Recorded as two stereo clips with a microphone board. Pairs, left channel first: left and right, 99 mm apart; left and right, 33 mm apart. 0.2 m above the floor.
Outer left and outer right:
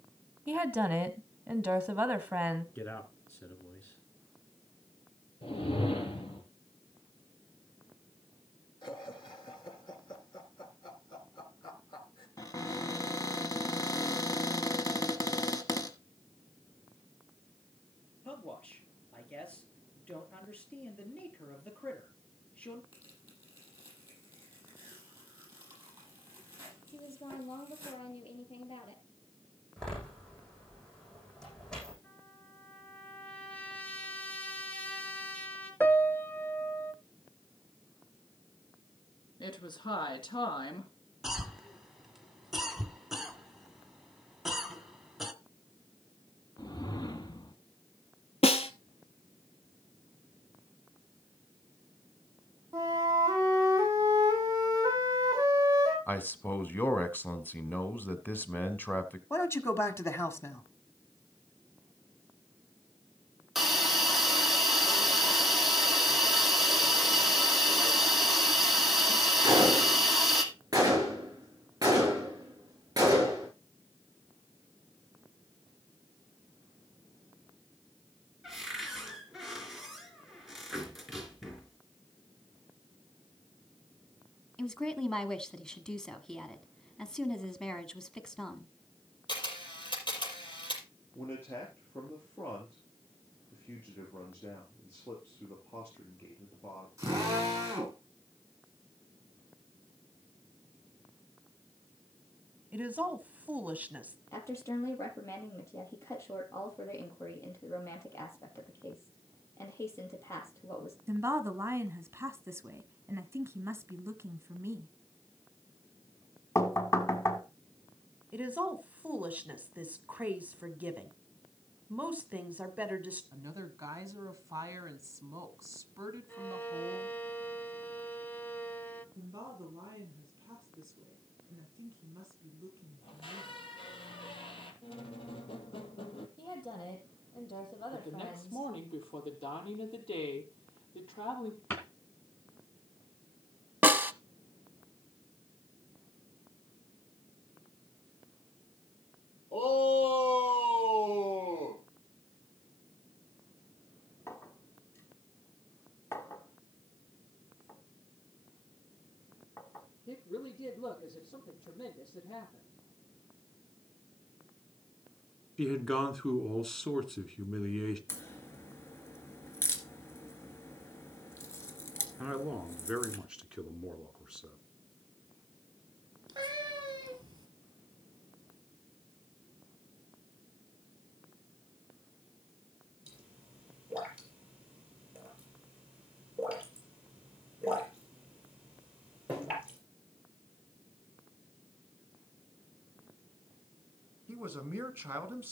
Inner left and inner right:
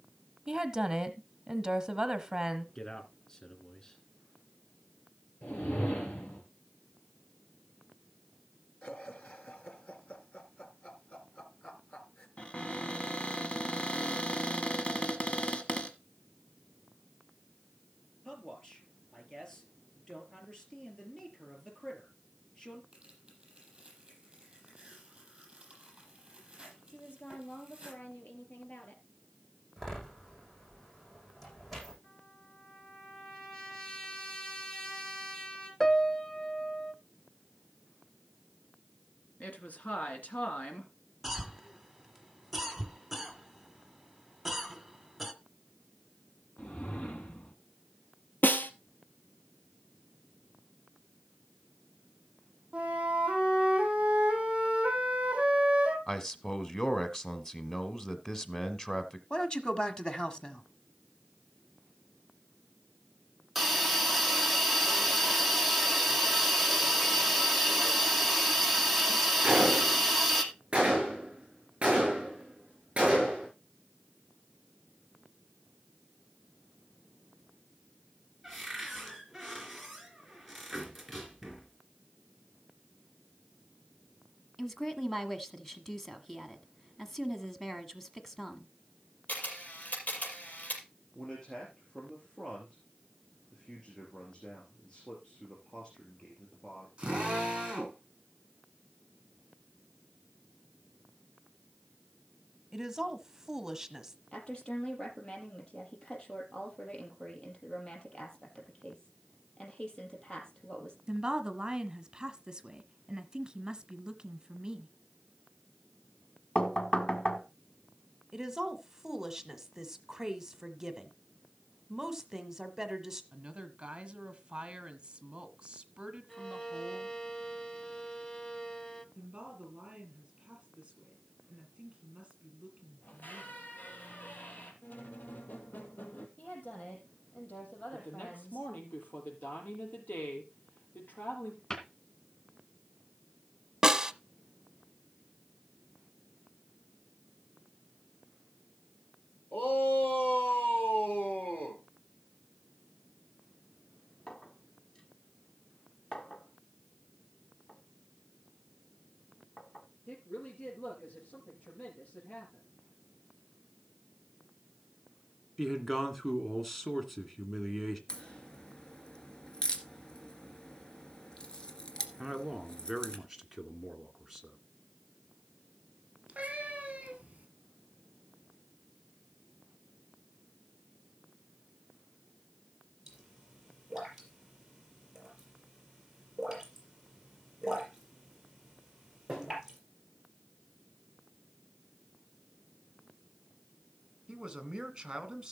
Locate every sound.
0.5 s a woman speaking: 15° right (ahead or behind), 1.0 m
2.8 s a man speaking: 25° left (ahead or behind), 3 m
5.4 s a whoosh: 70° left (ahead or behind), 4.5 m
8.8 s laughter: 50° left (ahead or behind), 3.5 m
12.4 s a cupboard door: 35° left (ahead or behind), 1.3 m
18.2 s a man speaking: 15° left (ahead or behind), 4.5 m
22.9 s tearing paper: 25° right (ahead or behind), 7.5 m
26.9 s a woman speaking: 70° left (ahead or behind), 3.5 m
29.8 s a door slam: 5° left (ahead or behind), 8 m
32.0 s a trumpet: 15° left (ahead or behind), 4 m
35.8 s a piano: 20° left (ahead or behind), 0.8 m
39.4 s a woman speaking: 50° left (ahead or behind), 2.5 m
41.2 s a cough: centre (ahead or behind), 1.8 m
46.6 s a whoosh: 45° left (ahead or behind), 1.5 m
48.4 s a snare drum: 85° left, 1.1 m
52.7 s a flute: 35° right (ahead or behind), 3 m
56.1 s a man speaking: 20° left (ahead or behind), 1.4 m
59.3 s a man speaking: 25° left (ahead or behind), 1.5 m
63.5 s a hiss: centre (ahead or behind), 2.0 m
69.4 s a gunshot: 35° right (ahead or behind), 6.5 m
78.4 s a cupboard door: centre (ahead or behind), 3.5 m
84.6 s a woman speaking: 5° left (ahead or behind), 1.3 m
89.3 s a camera shutter: 50° left (ahead or behind), 5.5 m
91.2 s a man speaking: 20° left (ahead or behind), 3.5 m
97.0 s a drill: 30° right (ahead or behind), 7.5 m
102.7 s a woman speaking: 15° right (ahead or behind), 1.0 m
104.3 s a woman speaking: 30° left (ahead or behind), 5 m
111.1 s a woman speaking: 25° right (ahead or behind), 1.1 m
116.5 s knocking: 30° left (ahead or behind), 1.3 m
118.3 s a woman speaking: 15° right (ahead or behind), 1.1 m
123.3 s a woman speaking: 30° right (ahead or behind), 1.5 m
126.3 s a violin: 20° left (ahead or behind), 0.6 m
129.2 s a woman speaking: 30° right (ahead or behind), 5 m
133.0 s a squeak: 60° left (ahead or behind), 3 m
134.8 s a squeak: 65° left (ahead or behind), 2 m
136.4 s a woman speaking: 50° left (ahead or behind), 5.5 m
137.9 s a woman speaking: 65° left (ahead or behind), 5.5 m
141.7 s a cupboard door: 25° left (ahead or behind), 2.5 m
143.8 s a snare drum: 20° right (ahead or behind), 0.6 m
149.5 s a shout: 75° left (ahead or behind), 5 m
154.3 s a clink: 25° left (ahead or behind), 1.2 m
160.1 s a woman speaking: 50° left (ahead or behind), 5.5 m
165.6 s a man speaking: 5° left (ahead or behind), 2 m
168.1 s a crack: 25° left (ahead or behind), 1.8 m
172.2 s a man speaking: 10° right (ahead or behind), 1.8 m
176.3 s a cat meowing: 45° right (ahead or behind), 2 m
183.1 s a pop: 10° right (ahead or behind), 5.5 m
189.3 s a thud: 15° right (ahead or behind), 10 m
194.3 s a man speaking: 25° right (ahead or behind), 1.9 m